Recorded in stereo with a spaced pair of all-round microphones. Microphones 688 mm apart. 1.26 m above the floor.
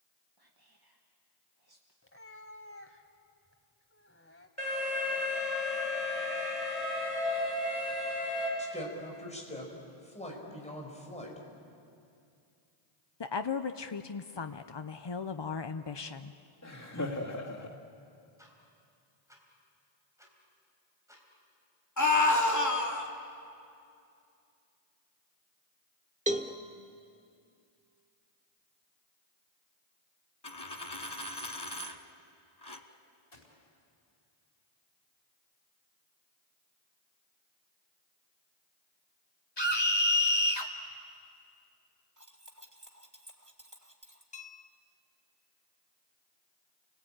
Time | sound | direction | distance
0.4 | whispering | 30° right (ahead or behind) | 1.5 m
2.0 | a cat meowing | 20° left (ahead or behind) | 1.7 m
4.6 | an alarm | 50° left (ahead or behind) | 6.5 m
8.6 | a woman speaking | 10° left (ahead or behind) | 5 m
13.2 | a woman speaking | 40° left (ahead or behind) | 0.6 m
16.6 | laughter | 25° left (ahead or behind) | 2 m
18.4 | ticking | 5° right (ahead or behind) | 3.5 m
22.0 | a scream | 25° left (ahead or behind) | 2.5 m
26.3 | a cowbell | 10° right (ahead or behind) | 0.9 m
30.4 | a dropped coin | 35° left (ahead or behind) | 1.4 m
33.3 | a gunshot | 75° left (ahead or behind) | 4.5 m
39.6 | a scream | 35° left (ahead or behind) | 2.5 m
42.2 | cutlery clinking | 25° right (ahead or behind) | 2.5 m
44.3 | a bell | 10° left (ahead or behind) | 1.1 m